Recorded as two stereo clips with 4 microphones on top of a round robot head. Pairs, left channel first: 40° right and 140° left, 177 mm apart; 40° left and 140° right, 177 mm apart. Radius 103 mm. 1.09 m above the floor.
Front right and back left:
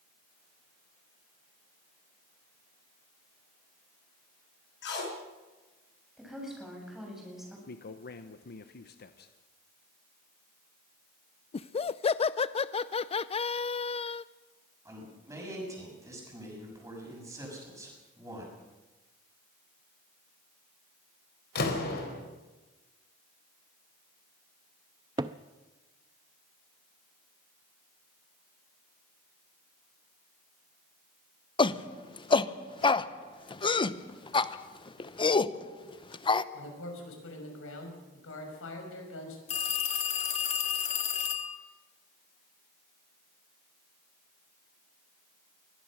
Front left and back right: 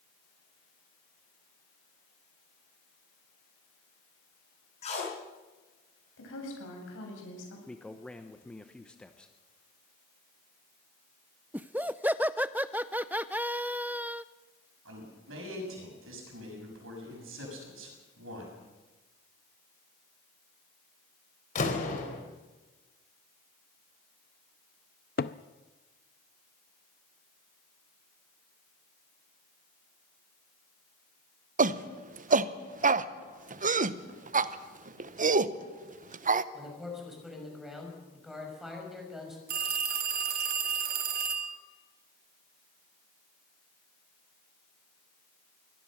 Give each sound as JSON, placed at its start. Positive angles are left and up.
{"t": 4.8, "sound": "tape being pulled", "azimuth_deg": -15, "distance_m": 6.0}
{"t": 6.2, "sound": "a woman speaking", "azimuth_deg": 50, "distance_m": 7.5}
{"t": 7.7, "sound": "a man speaking", "azimuth_deg": -40, "distance_m": 1.1}
{"t": 11.5, "sound": "laughter", "azimuth_deg": -65, "distance_m": 0.5}
{"t": 14.8, "sound": "a man speaking", "azimuth_deg": -150, "distance_m": 7.0}
{"t": 21.6, "sound": "a door slam", "azimuth_deg": -5, "distance_m": 4.0}
{"t": 25.2, "sound": "a cupboard door", "azimuth_deg": 70, "distance_m": 0.5}
{"t": 31.6, "sound": "a shout", "azimuth_deg": -100, "distance_m": 0.9}
{"t": 36.5, "sound": "a man speaking", "azimuth_deg": -50, "distance_m": 6.0}
{"t": 39.5, "sound": "a phone ringing", "azimuth_deg": -95, "distance_m": 1.7}